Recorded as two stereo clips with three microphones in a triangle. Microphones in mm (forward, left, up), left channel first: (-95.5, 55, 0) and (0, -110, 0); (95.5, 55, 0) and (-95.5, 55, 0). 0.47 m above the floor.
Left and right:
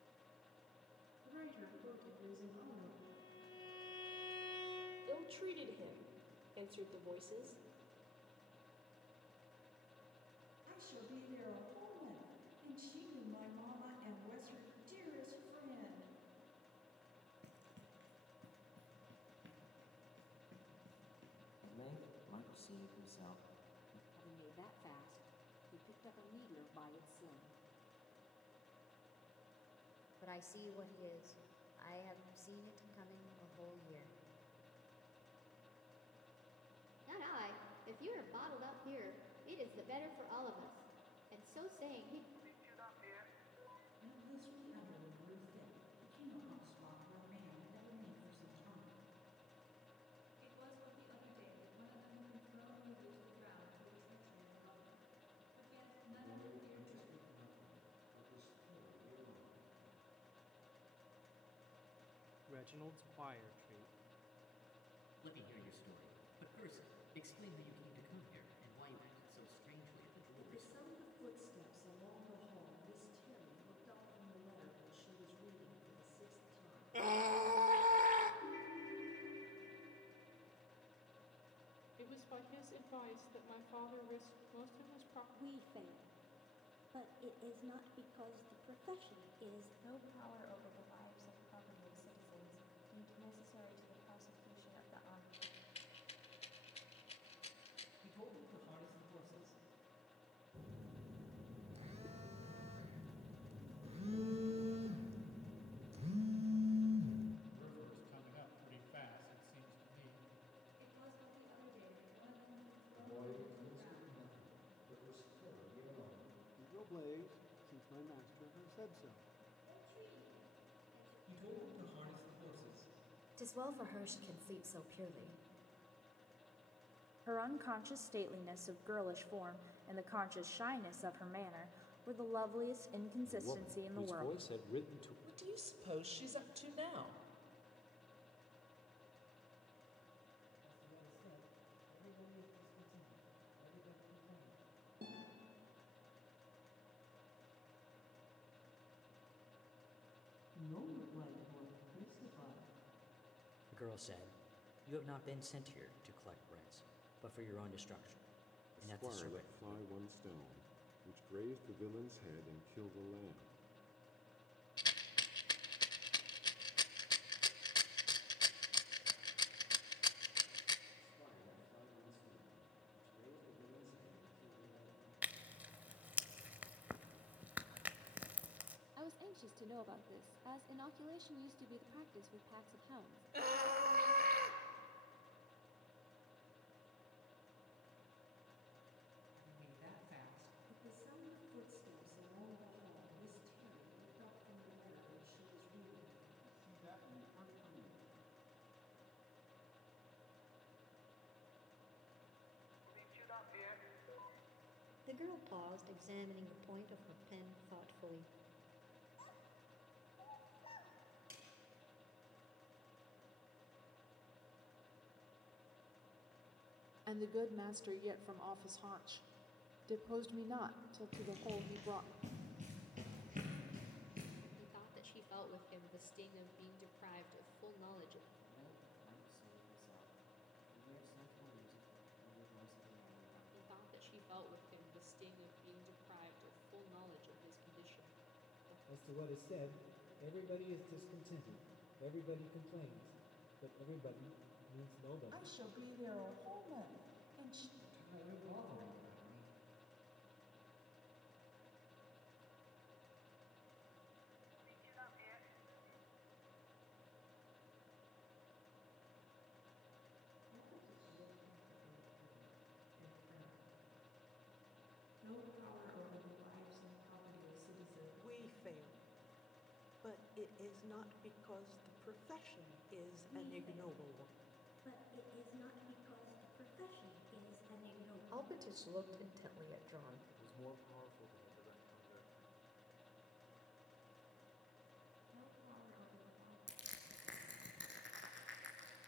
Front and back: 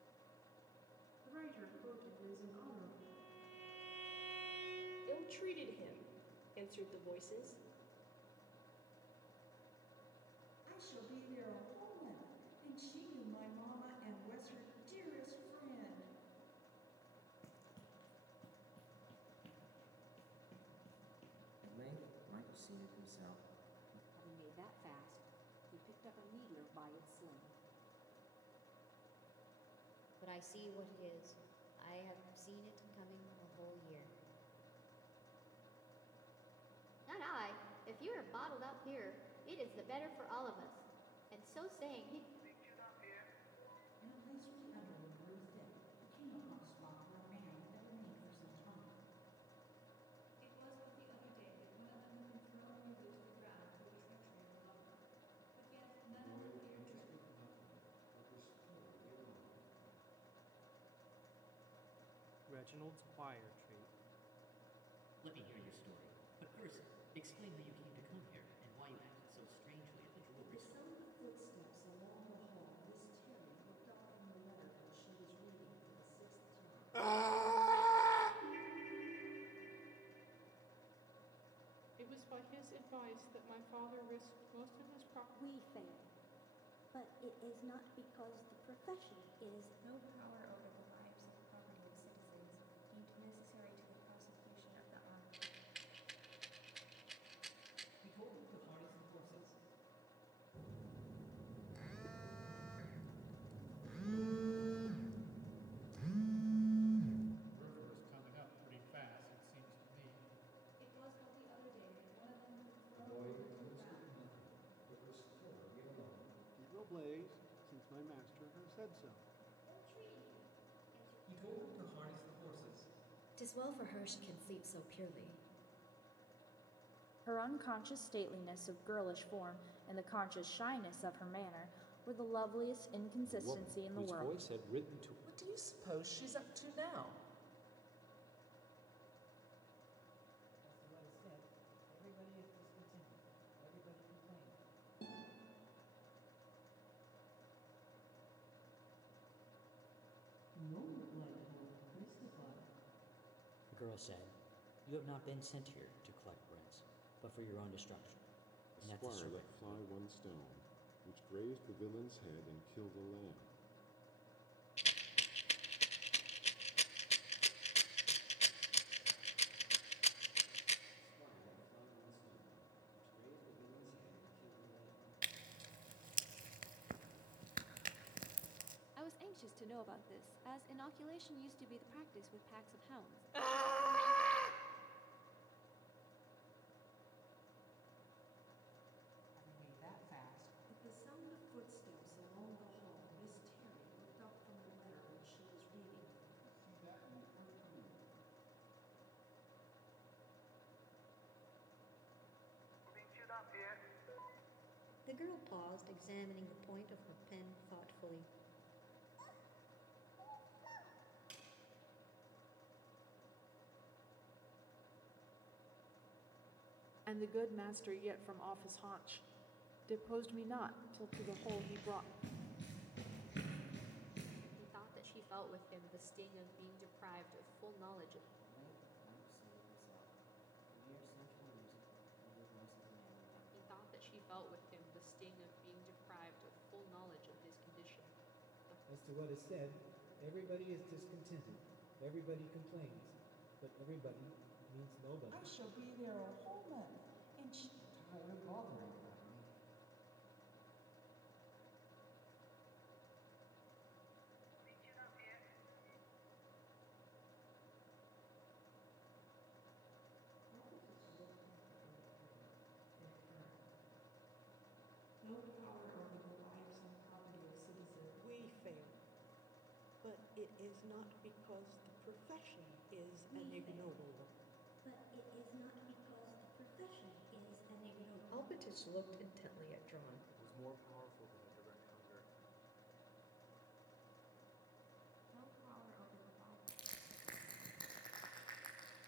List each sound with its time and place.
1.2 s a woman speaking: 105° right, 5.5 m
3.0 s a violin: 55° left, 2.5 m
5.1 s a woman speaking: 10° right, 1.9 m
10.7 s a woman speaking: 25° right, 4.5 m
17.4 s running footsteps: 75° right, 1.3 m; by 22.1 s 55° right, 6 m
21.6 s a man speaking: 175° left, 3 m
24.2 s a woman speaking: 145° left, 1.2 m
30.2 s a woman speaking: 50° left, 1.5 m
37.1 s a woman speaking: 85° right, 1.2 m
42.4 s a man speaking: 15° left, 1.7 m
44.0 s a woman speaking: 35° right, 9.5 m
50.4 s a woman speaking: 40° right, 6.5 m
56.1 s a man speaking: 35° right, 6 m
62.5 s a man speaking: 125° right, 0.7 m
65.2 s a man speaking: 135° left, 3.5 m
70.4 s a woman speaking: 30° left, 7 m
76.9 s a scream: 65° right, 1.7 m
78.4 s a ringtone: 50° left, 4.5 m
82.0 s a woman speaking: 155° left, 1.4 m
85.3 s a woman speaking: 45° right, 1.2 m
89.8 s a woman speaking: 170° right, 3 m
95.3 s a rattle: 95° left, 1.4 m
98.0 s a man speaking: 35° left, 9.5 m
100.5 s a phone buzzing: 85° right, 1.1 m
107.5 s a man speaking: 150° left, 3.5 m
110.8 s a woman speaking: 70° right, 9 m
113.0 s a man speaking: 15° left, 9.5 m
116.6 s a man speaking: 105° left, 1.1 m
119.7 s a woman speaking: 50° right, 9 m
121.3 s a man speaking: 110° right, 7.5 m
123.4 s a woman speaking: 15° left, 1.4 m
127.3 s a woman speaking: 15° right, 0.7 m
133.2 s a man speaking: 155° left, 1.3 m
135.2 s a woman speaking: 110° right, 1.6 m
140.6 s a man speaking: 90° left, 2.5 m
145.0 s a guitar: 30° right, 7.5 m
150.6 s a woman speaking: 40° left, 3.5 m
153.7 s a man speaking: 30° left, 1.2 m
158.8 s a man speaking: straight ahead, 0.8 m
164.8 s a rattle: 55° left, 0.6 m
171.0 s a man speaking: 45° left, 8 m
175.2 s tearing paper: 140° right, 0.7 m
179.0 s a woman speaking: 90° right, 0.7 m
183.3 s a scream: 85° right, 1.7 m
189.4 s a woman speaking: 70° right, 3.5 m
190.7 s a woman speaking: 90° right, 5.5 m
196.4 s a man speaking: 130° right, 4 m
202.9 s a man speaking: 70° left, 1.6 m
205.1 s a woman speaking: 25° right, 1.2 m
209.2 s a child speaking: 65° left, 1.6 m
211.3 s a snare drum: 95° right, 5 m
217.1 s a woman speaking: 110° right, 0.9 m
221.1 s running footsteps: 5° right, 6.5 m; by 224.3 s 20° right, 8 m
224.6 s a woman speaking: 110° left, 1.4 m
228.4 s a man speaking: 55° left, 4 m
233.5 s a woman speaking: 80° right, 1.5 m
238.9 s a man speaking: 155° left, 1.5 m
245.3 s a woman speaking: 125° right, 2.5 m
247.8 s a man speaking: 70° right, 3 m
254.6 s a man speaking: 15° left, 2 m
260.5 s a woman speaking: 65° right, 6.5 m
265.2 s a woman speaking: 45° right, 5.5 m
268.2 s a woman speaking: 155° right, 1.6 m
273.2 s a woman speaking: 40° left, 6 m
278.3 s a woman speaking: 5° left, 1.7 m
280.4 s a man speaking: 70° left, 1.9 m
285.3 s a woman speaking: 105° right, 3.5 m
286.7 s crushing: 65° right, 3.5 m